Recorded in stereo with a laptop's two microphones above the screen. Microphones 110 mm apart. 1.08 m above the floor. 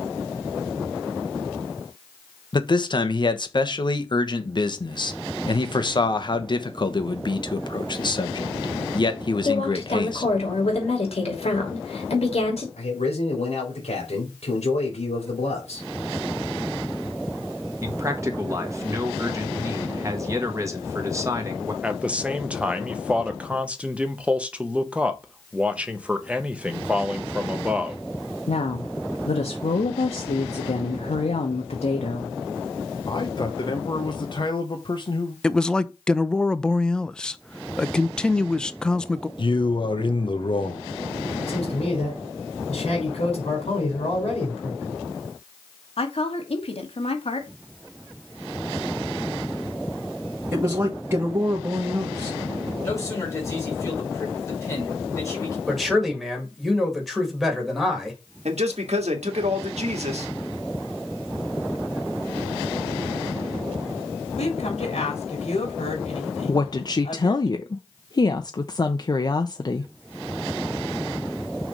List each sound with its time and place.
2.5 s a man speaking: 45° left (ahead or behind), 1.0 m
9.4 s a woman speaking: 70° left (ahead or behind), 3 m
12.8 s a man speaking: 75° left (ahead or behind), 2.5 m
17.8 s a man speaking: 30° right (ahead or behind), 1.8 m
21.8 s a man speaking: 10° right (ahead or behind), 0.8 m
28.5 s a woman speaking: 90° left, 1.1 m
33.1 s a man speaking: 45° left (ahead or behind), 0.9 m
35.4 s a man speaking: 10° left (ahead or behind), 0.6 m
39.4 s a man speaking: 50° left (ahead or behind), 0.9 m
41.5 s a man speaking: 70° left (ahead or behind), 3.5 m
46.0 s a woman speaking: 65° left (ahead or behind), 1.7 m
50.5 s a man speaking: 20° right (ahead or behind), 1.9 m
52.8 s a man speaking: 25° left (ahead or behind), 3 m
55.7 s a man speaking: centre (ahead or behind), 1.8 m
58.5 s a man speaking: 85° right, 1.7 m
64.4 s a woman speaking: 75° left (ahead or behind), 2.5 m
66.5 s a woman speaking: 40° left (ahead or behind), 0.7 m